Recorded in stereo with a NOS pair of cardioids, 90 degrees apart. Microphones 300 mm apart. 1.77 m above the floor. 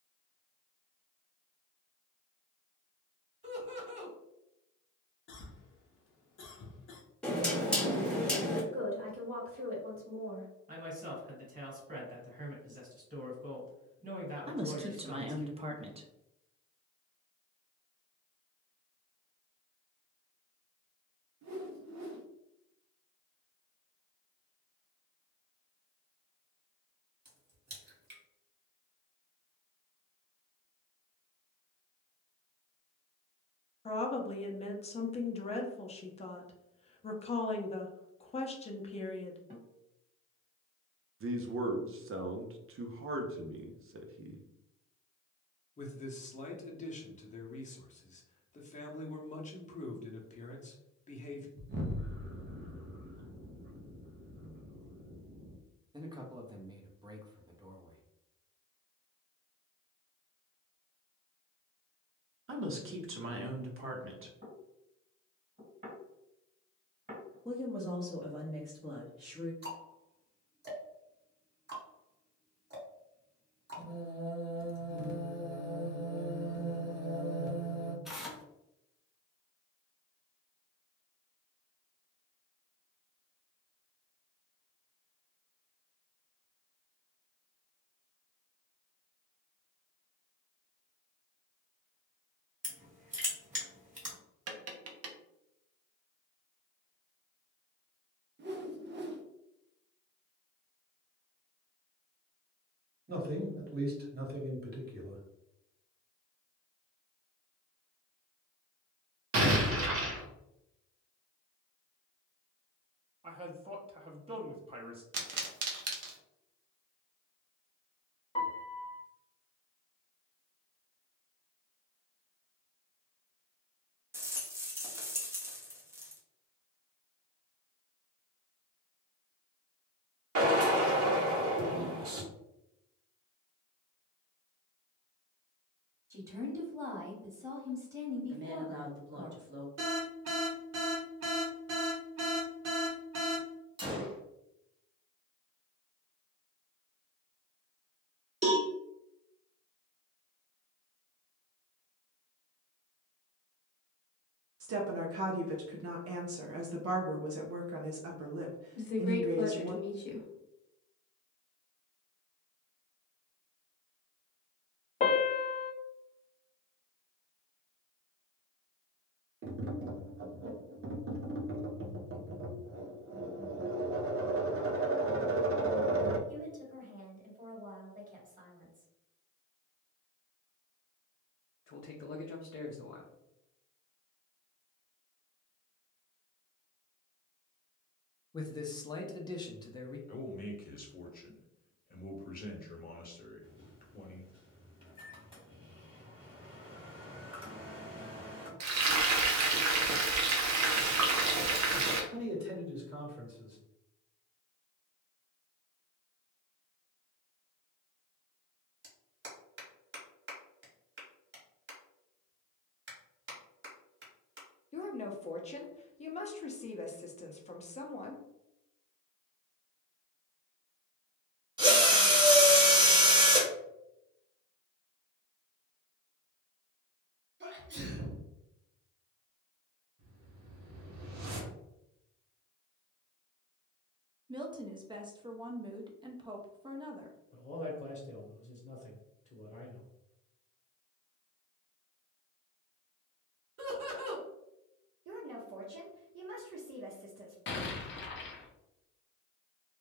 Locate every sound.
3.4 s laughter: 20° right, 1.5 m
5.3 s a cough: 45° left, 0.7 m
7.2 s knocking: 5° left, 1.0 m
8.7 s a woman speaking: 30° right, 1.3 m
10.7 s a man speaking: 30° right, 1.5 m
14.5 s a woman speaking: 20° right, 0.7 m
21.4 s a whoosh: 60° right, 0.8 m
27.2 s a crack: 35° right, 1.3 m
33.9 s a woman speaking: 20° left, 0.7 m
39.5 s a guitar: 20° right, 1.5 m
41.2 s a man speaking: 45° right, 0.6 m
45.8 s a man speaking: 25° left, 0.8 m
51.6 s an explosion: 35° right, 0.6 m
55.9 s a man speaking: 15° right, 0.7 m
62.5 s a woman speaking: 45° right, 0.9 m
64.4 s knocking: 25° right, 1.6 m
67.5 s a woman speaking: straight ahead, 0.7 m
69.6 s ticking: 35° right, 1.4 m
73.8 s singing: 40° left, 1.1 m
78.0 s tearing paper: straight ahead, 0.6 m
92.6 s crushing: 25° right, 1.4 m
94.5 s tapping: 55° right, 0.6 m
98.4 s a whoosh: 35° right, 0.5 m
103.1 s a man speaking: 30° right, 1.2 m
109.3 s an explosion: 50° right, 0.9 m
113.2 s a man speaking: 20° right, 0.9 m
115.1 s a pop: 55° right, 0.8 m
118.3 s a piano: 15° left, 0.7 m
124.1 s a rattle: 10° right, 0.7 m
130.3 s a drill: 50° right, 0.9 m
136.1 s a woman speaking: 10° right, 1.3 m
138.3 s a woman speaking: 35° right, 1.1 m
139.8 s an alarm: 60° right, 0.9 m
143.8 s a gunshot: 15° right, 0.9 m
148.4 s a cowbell: 20° right, 1.0 m
154.6 s a woman speaking: 55° right, 0.5 m
158.8 s a woman speaking: 40° left, 1.1 m
165.0 s a piano: 25° left, 0.5 m
169.4 s tapping: 45° right, 0.6 m
176.3 s a woman speaking: 25° right, 1.4 m
181.7 s a man speaking: 45° left, 0.6 m
188.3 s a man speaking: 15° left, 0.6 m
190.1 s a man speaking: 30° left, 1.0 m
193.4 s a microwave: 15° right, 1.4 m
198.6 s frying: 65° right, 0.7 m
202.1 s a man speaking: 20° right, 1.3 m
208.8 s a clap: 40° right, 1.3 m
214.7 s a woman speaking: 25° left, 0.7 m
221.6 s a drill: 15° right, 0.8 m
227.4 s a sneeze: 35° right, 1.3 m
230.0 s a whoosh: 65° right, 0.9 m
234.3 s a woman speaking: 15° right, 0.7 m
237.3 s a man speaking: 25° left, 1.0 m
243.6 s laughter: 60° right, 0.8 m
245.1 s a woman speaking: 45° right, 0.8 m
247.5 s an explosion: 40° left, 0.7 m